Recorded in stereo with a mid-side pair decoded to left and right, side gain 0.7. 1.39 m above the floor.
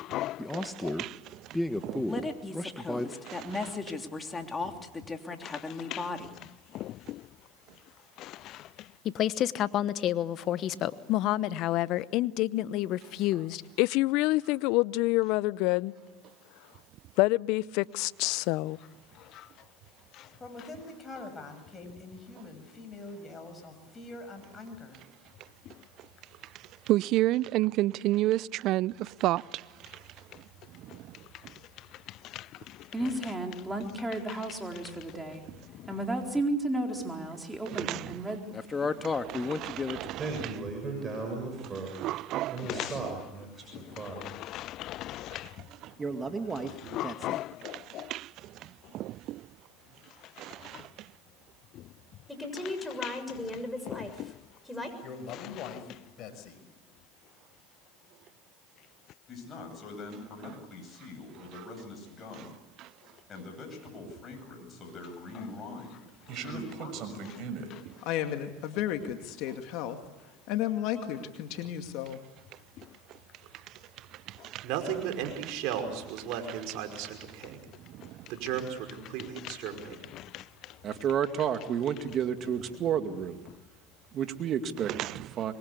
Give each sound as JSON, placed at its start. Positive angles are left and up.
{"t": 0.4, "sound": "a man speaking", "azimuth_deg": 5, "distance_m": 1.5}
{"t": 2.1, "sound": "a woman speaking", "azimuth_deg": 20, "distance_m": 3.0}
{"t": 9.1, "sound": "a woman speaking", "azimuth_deg": 50, "distance_m": 1.2}
{"t": 11.1, "sound": "a woman speaking", "azimuth_deg": 60, "distance_m": 0.9}
{"t": 13.8, "sound": "a woman speaking", "azimuth_deg": 65, "distance_m": 0.5}
{"t": 20.4, "sound": "a woman speaking", "azimuth_deg": 25, "distance_m": 6.5}
{"t": 26.9, "sound": "a woman speaking", "azimuth_deg": -55, "distance_m": 0.5}
{"t": 32.9, "sound": "a woman speaking", "azimuth_deg": -10, "distance_m": 4.0}
{"t": 38.5, "sound": "a man speaking", "azimuth_deg": 25, "distance_m": 1.7}
{"t": 40.2, "sound": "a man speaking", "azimuth_deg": -25, "distance_m": 6.5}
{"t": 46.0, "sound": "a man speaking", "azimuth_deg": -20, "distance_m": 2.0}
{"t": 52.3, "sound": "a woman speaking", "azimuth_deg": 5, "distance_m": 6.5}
{"t": 55.0, "sound": "a man speaking", "azimuth_deg": 50, "distance_m": 5.5}
{"t": 59.3, "sound": "a man speaking", "azimuth_deg": 35, "distance_m": 9.5}
{"t": 66.3, "sound": "a man speaking", "azimuth_deg": -55, "distance_m": 6.5}
{"t": 68.0, "sound": "a woman speaking", "azimuth_deg": 65, "distance_m": 2.0}
{"t": 74.6, "sound": "a man speaking", "azimuth_deg": -65, "distance_m": 5.5}
{"t": 80.8, "sound": "a man speaking", "azimuth_deg": -45, "distance_m": 2.5}